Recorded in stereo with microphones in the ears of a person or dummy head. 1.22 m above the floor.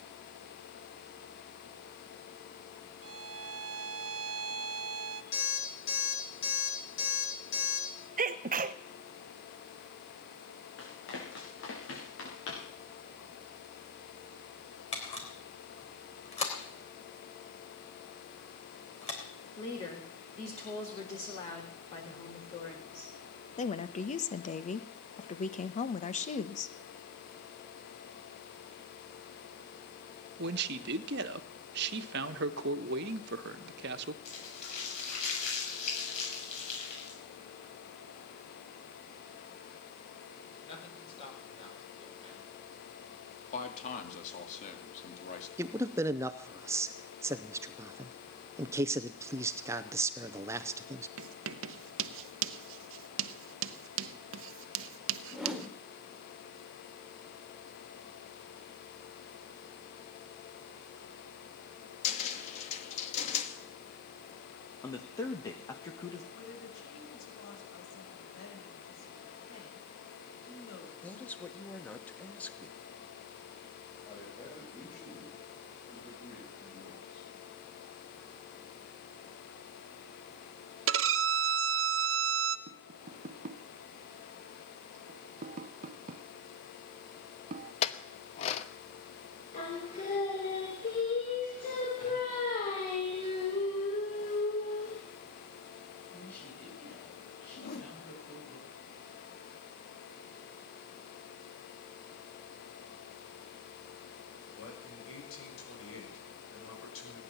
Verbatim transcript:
Later, these tolls were disallowed by the home authorities. They went after you, said Davy, after we came home with our shoes. When she did get up, she found her court waiting for her in the castle. Five times I saw Sanders and the rice. It would have been enough for us, said Mister Boffin, in case it had pleased God to spare the last of those. On the third day after Kuta's that is what you are not to ask me. I have mutually agreed for yours. eighteen twenty-eight, an opportunity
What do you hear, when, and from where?
3.0 s a violin: 70° right (ahead or behind), 0.7 m
5.3 s an alarm clock: 70° left (ahead or behind), 8 m
8.2 s a sneeze: 45° right (ahead or behind), 0.9 m
10.8 s running footsteps: 75° left (ahead or behind), 6 m
14.9 s a camera shutter: 35° left (ahead or behind), 3 m
19.6 s a woman speaking: 35° left (ahead or behind), 3.5 m
23.6 s a woman speaking: 35° left (ahead or behind), 1.0 m
30.4 s a man speaking: 65° right (ahead or behind), 1.2 m
34.2 s crumpling: 45° left (ahead or behind), 8.5 m
40.6 s a man speaking: 35° left (ahead or behind), 5.5 m
43.5 s a man speaking: 45° left (ahead or behind), 2.5 m
45.6 s a man speaking: 20° right (ahead or behind), 0.5 m
51.2 s writing: 75° right (ahead or behind), 0.7 m
55.3 s a whoosh: centre (ahead or behind), 2.0 m
62.0 s a cupboard door: 40° left (ahead or behind), 2.5 m
64.8 s a man speaking: 15° left (ahead or behind), 1.3 m
66.3 s a woman speaking: 70° left (ahead or behind), 6 m
71.0 s a man speaking: 5° left (ahead or behind), 0.9 m
74.0 s a man speaking: 30° left (ahead or behind), 6.5 m
80.9 s a violin: 70° right (ahead or behind), 0.7 m
82.7 s tapping: 45° right (ahead or behind), 0.6 m
87.8 s a clink: 35° left (ahead or behind), 1.1 m
89.5 s singing: 40° left (ahead or behind), 4.5 m
96.1 s a man speaking: 10° left (ahead or behind), 9.5 m
97.6 s a whoosh: 50° left (ahead or behind), 1.6 m
104.5 s a man speaking: 80° left, 6.5 m